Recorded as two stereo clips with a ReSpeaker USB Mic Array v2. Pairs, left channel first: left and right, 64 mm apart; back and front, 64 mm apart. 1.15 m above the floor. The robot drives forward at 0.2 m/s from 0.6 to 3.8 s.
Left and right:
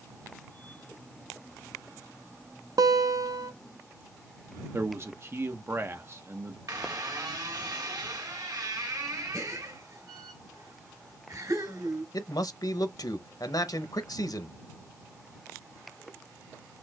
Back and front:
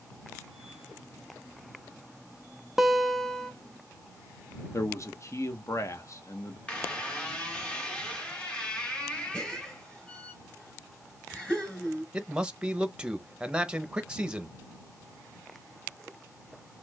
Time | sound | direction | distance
2.8 | a guitar | 85° right | 0.5 m
4.7 | a man speaking | 140° right | 0.9 m
6.7 | a squeak | 105° right | 1.4 m
9.3 | a gasp | 105° right | 3 m
12.1 | a man speaking | 75° left | 0.7 m